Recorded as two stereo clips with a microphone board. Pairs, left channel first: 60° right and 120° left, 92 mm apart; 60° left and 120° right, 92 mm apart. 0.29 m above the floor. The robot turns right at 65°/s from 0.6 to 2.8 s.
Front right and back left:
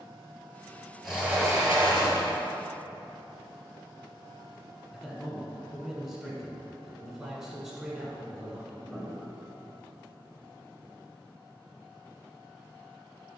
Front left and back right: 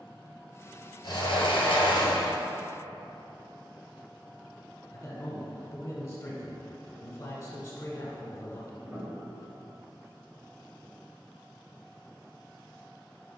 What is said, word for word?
At that moment, the wind strengthened, and the flag stood straight out over the line.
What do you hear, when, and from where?
1.0 s a sliding door: 30° left, 1.7 m; by 2.4 s 120° left, 1.7 m
4.9 s a man speaking: 35° left, 1.4 m
8.8 s a piano: 155° right, 1.4 m